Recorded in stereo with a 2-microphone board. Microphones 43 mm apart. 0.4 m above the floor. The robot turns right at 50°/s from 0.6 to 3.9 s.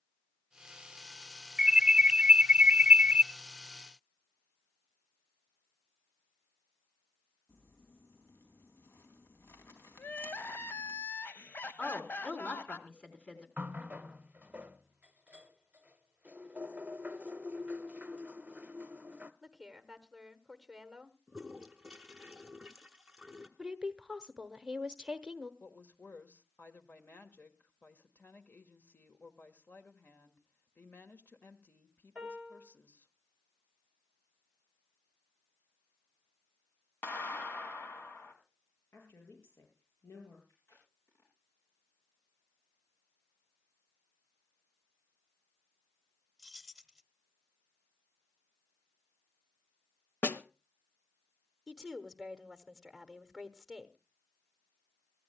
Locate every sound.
1.6 s an alarm: 155° right, 0.5 m; by 3.2 s 70° right, 0.5 m
7.5 s crumpling: 70° left (ahead or behind), 4 m
10.0 s crying: 50° left (ahead or behind), 0.6 m
11.8 s a woman speaking: 40° left (ahead or behind), 3.5 m
13.6 s a running tap: 35° right (ahead or behind), 0.7 m
19.4 s a woman speaking: 15° right (ahead or behind), 1.2 m
21.3 s a toilet flushing: 20° right (ahead or behind), 1.2 m
23.6 s a woman speaking: 20° right (ahead or behind), 1.0 m
25.6 s a woman speaking: 50° left (ahead or behind), 1.5 m
32.1 s a piano: 10° right (ahead or behind), 3 m
37.0 s a clap: 45° left (ahead or behind), 2.5 m
38.9 s a woman speaking: 60° left (ahead or behind), 8 m
40.5 s tape being pulled: 80° left, 9 m
46.4 s keys jangling: 5° right (ahead or behind), 1.0 m
50.2 s a snare drum: 50° left (ahead or behind), 0.8 m
51.7 s a woman speaking: 5° left (ahead or behind), 1.1 m